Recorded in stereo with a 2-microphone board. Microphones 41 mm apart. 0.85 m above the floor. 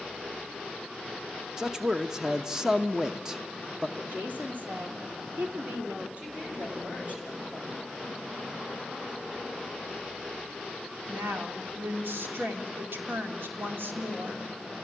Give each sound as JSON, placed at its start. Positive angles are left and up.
{"t": 1.6, "sound": "a man speaking", "side_deg": -15, "distance_m": 0.6}
{"t": 4.0, "sound": "a woman speaking", "side_deg": -55, "distance_m": 1.9}
{"t": 6.2, "sound": "a woman speaking", "side_deg": -35, "distance_m": 6.0}
{"t": 11.1, "sound": "a woman speaking", "side_deg": -75, "distance_m": 1.9}